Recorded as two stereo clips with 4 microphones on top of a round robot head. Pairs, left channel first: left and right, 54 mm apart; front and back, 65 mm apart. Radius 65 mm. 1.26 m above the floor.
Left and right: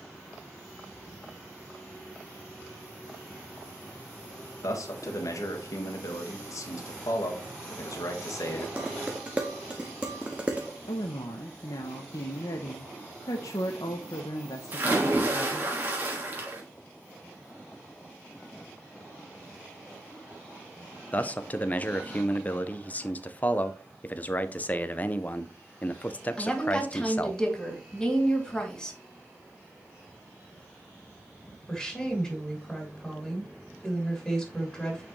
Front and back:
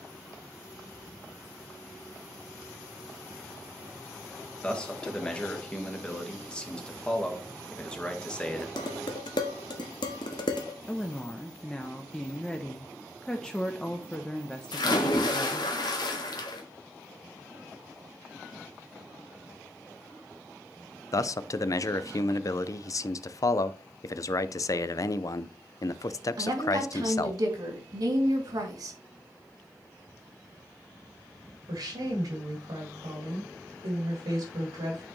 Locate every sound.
4.6 s a man speaking: 75° left, 1.6 m
8.8 s dishes clattering: 15° right, 0.8 m
10.9 s a woman speaking: 80° left, 0.7 m
14.7 s a splash: 25° right, 1.2 m
21.1 s a man speaking: 30° left, 0.6 m
26.4 s a woman speaking: 165° left, 2.5 m
31.7 s a woman speaking: 175° left, 3 m